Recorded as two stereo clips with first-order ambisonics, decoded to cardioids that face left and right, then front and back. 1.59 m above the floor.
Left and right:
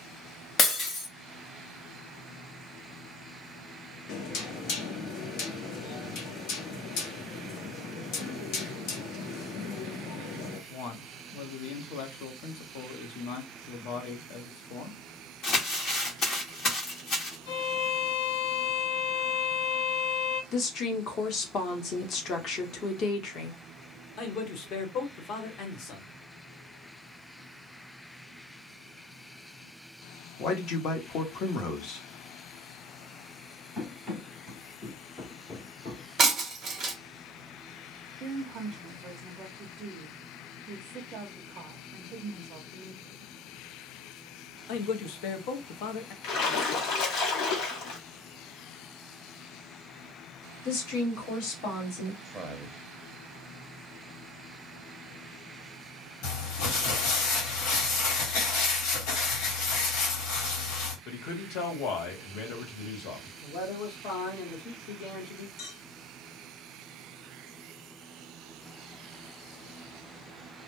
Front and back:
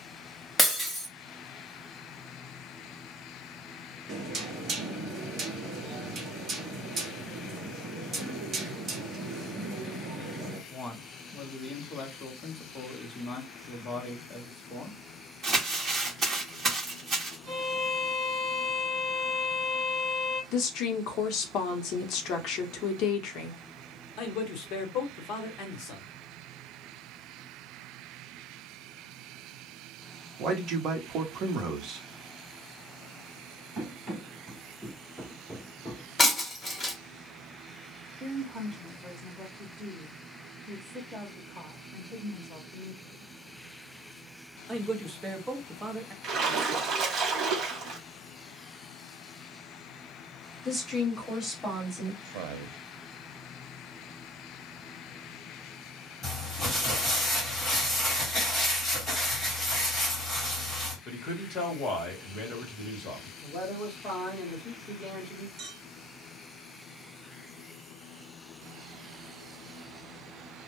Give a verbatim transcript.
One. Whether the intellectual principle is united to the body as its form. This dream corresponds in its structure to a daydream. I am going to spare both the father and the son. Why did you bite poor Primrose? Fearing punishment for his neglected duty, he had slipped out of the car and hidden himself beneath it. I am going to spare both the father and... This dream corresponds in... Five. But he couldn't tell why and ran over to the news office. The weather was fine and the heat began to be...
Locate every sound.
0.6 s breaking glass: 85° left, 1.0 m
4.1 s knocking: 120° left, 0.8 m
10.7 s a man speaking: 70° left, 0.7 m
15.4 s crumpling: 120° left, 1.2 m
17.5 s a violin: 80° left, 0.8 m
20.5 s a woman speaking: 40° left, 0.7 m
24.2 s a man speaking: 40° left, 0.9 m
30.4 s a man speaking: 135° left, 0.7 m
33.8 s running footsteps: 175° left, 1.6 m; by 36.1 s 85° left, 1.8 m
36.2 s breaking glass: 70° right, 0.7 m
38.2 s a woman speaking: 75° right, 0.6 m
44.7 s a man speaking: 100° left, 0.6 m
46.2 s a splash: 130° left, 0.8 m
50.6 s a woman speaking: 80° left, 1.2 m
52.2 s a man speaking: 165° right, 0.5 m
56.2 s crumpling: 80° left, 1.2 m
61.0 s a man speaking: 55° left, 1.0 m
63.4 s a man speaking: 60° left, 0.9 m
65.6 s a clink: 150° left, 1.4 m